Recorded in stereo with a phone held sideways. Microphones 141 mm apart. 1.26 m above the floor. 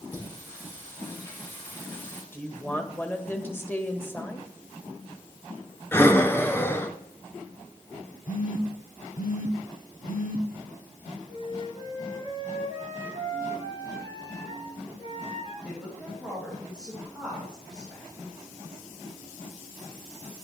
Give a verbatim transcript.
Do you want one of them to stay inside? It looked at Robert and surprised.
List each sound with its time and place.
0.1 s singing: 15° left (ahead or behind), 8.5 m
2.3 s a woman speaking: 15° left (ahead or behind), 1.8 m
5.9 s breathing: 15° left (ahead or behind), 0.9 m
8.3 s a phone buzzing: 70° left (ahead or behind), 1.7 m
11.3 s a flute: 45° left (ahead or behind), 5.5 m
15.6 s a woman speaking: 10° right (ahead or behind), 6.5 m